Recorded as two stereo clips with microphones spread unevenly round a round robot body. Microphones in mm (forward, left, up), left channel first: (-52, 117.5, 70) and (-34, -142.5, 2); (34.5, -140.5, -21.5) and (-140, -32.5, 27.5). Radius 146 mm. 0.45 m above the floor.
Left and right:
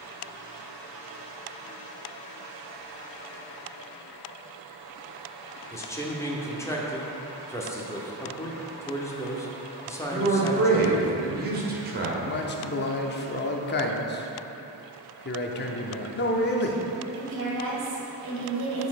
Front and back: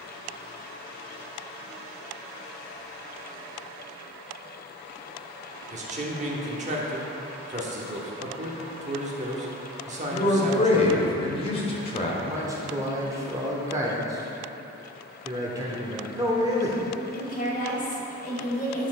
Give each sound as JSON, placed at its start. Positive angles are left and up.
{"t": 5.7, "sound": "a man speaking", "azimuth_deg": -170, "distance_m": 1.3}
{"t": 10.1, "sound": "a man speaking", "azimuth_deg": -70, "distance_m": 1.9}
{"t": 12.2, "sound": "a man speaking", "azimuth_deg": 60, "distance_m": 0.8}
{"t": 17.1, "sound": "a woman speaking", "azimuth_deg": -65, "distance_m": 2.0}